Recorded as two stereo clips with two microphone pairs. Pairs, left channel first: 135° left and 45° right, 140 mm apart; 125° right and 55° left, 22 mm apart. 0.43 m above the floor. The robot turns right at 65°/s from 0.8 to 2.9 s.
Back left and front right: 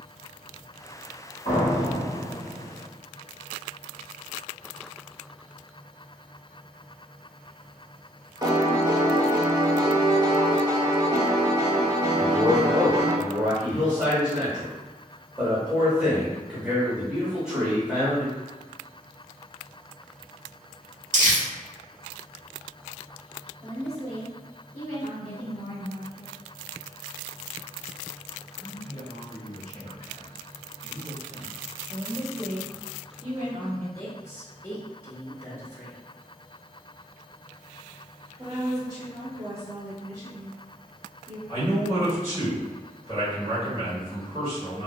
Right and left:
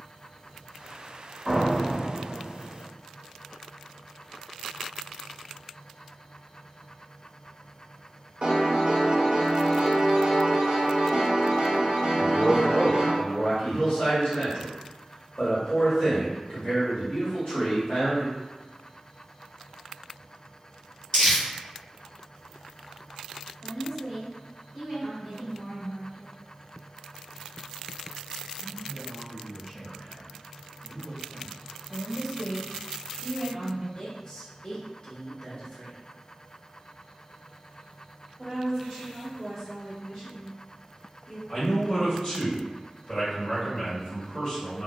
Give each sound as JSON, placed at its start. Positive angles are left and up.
{"t": 1.4, "sound": "a door slam", "azimuth_deg": 145, "distance_m": 0.9}
{"t": 8.4, "sound": "a piano", "azimuth_deg": 15, "distance_m": 0.6}
{"t": 12.2, "sound": "a man speaking", "azimuth_deg": -125, "distance_m": 1.1}
{"t": 21.1, "sound": "crumpling", "azimuth_deg": -70, "distance_m": 1.3}
{"t": 23.6, "sound": "a woman speaking", "azimuth_deg": -65, "distance_m": 1.1}
{"t": 28.6, "sound": "a man speaking", "azimuth_deg": -40, "distance_m": 1.3}
{"t": 31.9, "sound": "a woman speaking", "azimuth_deg": -45, "distance_m": 1.8}
{"t": 34.0, "sound": "a woman speaking", "azimuth_deg": -165, "distance_m": 1.0}
{"t": 38.4, "sound": "a woman speaking", "azimuth_deg": -80, "distance_m": 1.2}
{"t": 41.5, "sound": "a man speaking", "azimuth_deg": -95, "distance_m": 1.6}